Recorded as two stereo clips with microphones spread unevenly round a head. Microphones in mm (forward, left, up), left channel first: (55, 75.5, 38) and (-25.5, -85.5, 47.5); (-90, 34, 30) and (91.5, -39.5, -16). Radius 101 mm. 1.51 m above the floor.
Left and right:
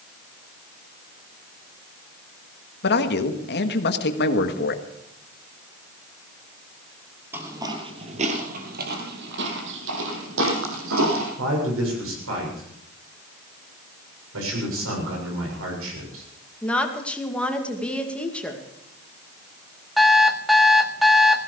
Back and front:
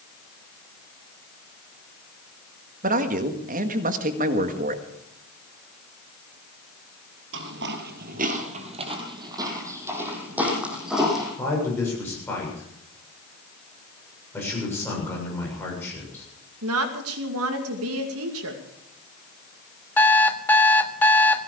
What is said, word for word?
But I do, and you must take my word for it. Why would this respite? I should have sunk under my hardships. Not that you wanted to be a teacher.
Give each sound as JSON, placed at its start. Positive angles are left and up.
{"t": 2.8, "sound": "a man speaking", "azimuth_deg": 30, "distance_m": 1.6}
{"t": 7.3, "sound": "footsteps", "azimuth_deg": -45, "distance_m": 2.0}
{"t": 11.4, "sound": "a man speaking", "azimuth_deg": -125, "distance_m": 7.0}
{"t": 16.6, "sound": "a woman speaking", "azimuth_deg": -20, "distance_m": 2.5}
{"t": 20.0, "sound": "an alarm clock", "azimuth_deg": 165, "distance_m": 0.7}